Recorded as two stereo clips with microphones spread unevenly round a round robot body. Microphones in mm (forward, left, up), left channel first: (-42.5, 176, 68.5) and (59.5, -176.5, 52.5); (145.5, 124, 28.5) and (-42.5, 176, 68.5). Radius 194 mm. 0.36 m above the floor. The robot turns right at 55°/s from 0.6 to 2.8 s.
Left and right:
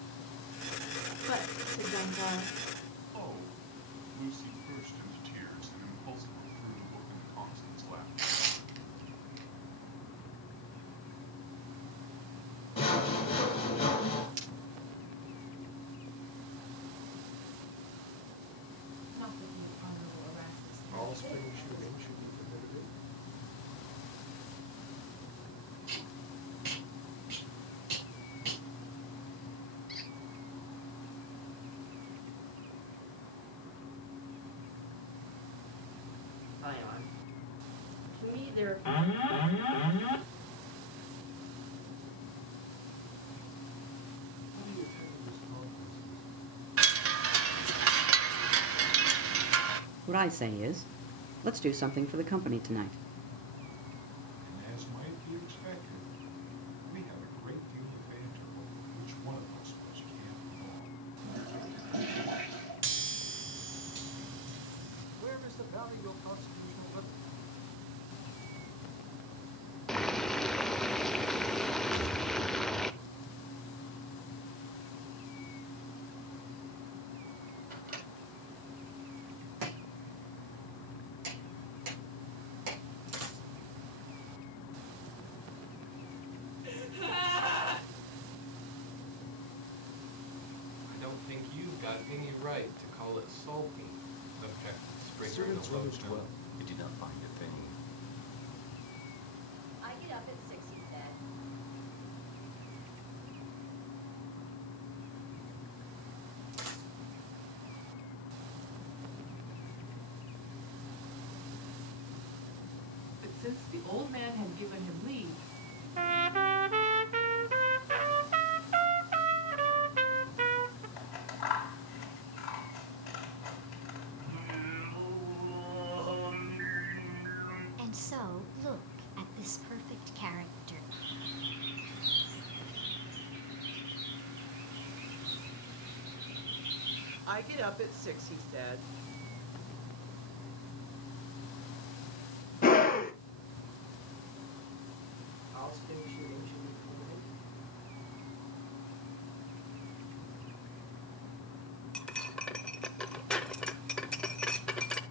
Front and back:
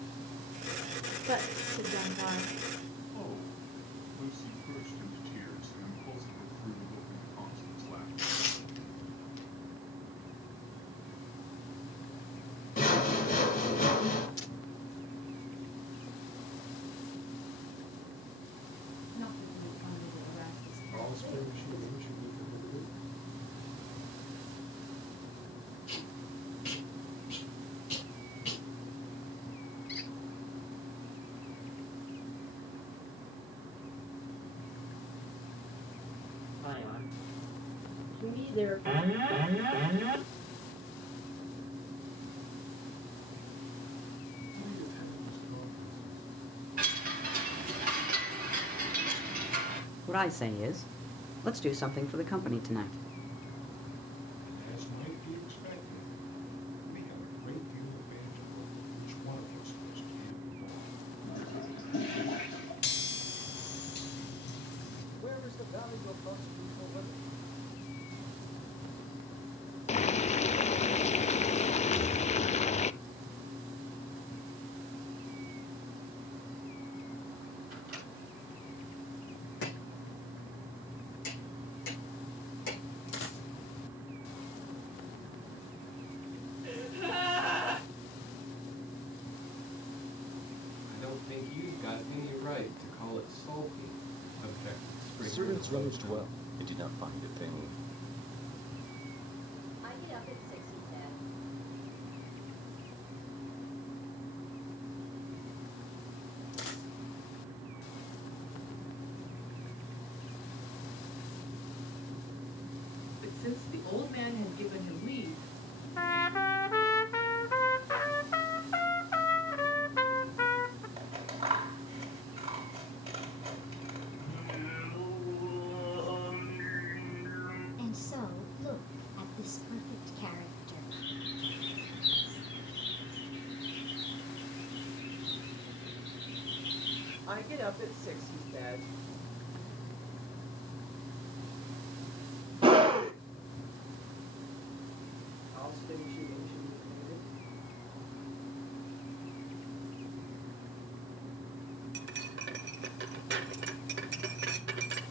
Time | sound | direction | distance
1.3 | a woman speaking | 120° left | 1.8 m
3.1 | a man speaking | 95° right | 2.5 m
8.2 | tearing paper | 35° right | 1.6 m
12.8 | sawing | 30° left | 2.0 m
14.4 | breaking glass | 95° right | 3.5 m
19.1 | a woman speaking | 45° right | 7 m
20.9 | a man speaking | 80° right | 4.5 m
25.9 | tape being pulled | 65° right | 3 m
29.9 | a squeak | 20° left | 2 m
36.6 | a man speaking | 85° right | 3.5 m
38.9 | an alarm | 125° left | 2 m
44.6 | a man speaking | 15° right | 5 m
46.8 | a chime | 130° right | 0.8 m
50.1 | a man speaking | 75° right | 0.9 m
54.4 | a man speaking | 50° right | 3.5 m
61.2 | a toilet flushing | 55° right | 3.5 m
62.8 | a chime | 20° right | 1.1 m
65.2 | a man speaking | 60° right | 1.6 m
69.9 | boiling | 15° left | 0.6 m
71.9 | a pop | 20° right | 7 m
77.7 | a microwave | 140° right | 2.5 m
79.6 | chopping | 40° right | 7.5 m
83.1 | a dropped coin | 25° right | 4.5 m
86.6 | a gasp | 150° right | 3 m
90.9 | a man speaking | 100° right | 3.5 m
95.2 | a man speaking | 90° left | 1.6 m
99.8 | a woman speaking | 115° right | 3 m
106.5 | a dropped coin | 25° right | 4.5 m
113.2 | a woman speaking | 20° right | 5 m
116.0 | a trumpet | 35° right | 0.7 m
121.0 | scissors | 100° left | 2 m
124.2 | singing | 55° right | 3 m
127.8 | a woman speaking | 75° right | 1.3 m
130.9 | a bird | 35° right | 8.5 m
137.3 | a woman speaking | 110° right | 1.2 m
142.6 | a scream | 115° left | 0.8 m
145.5 | a man speaking | 120° right | 4 m
151.9 | cutlery clinking | 165° right | 0.6 m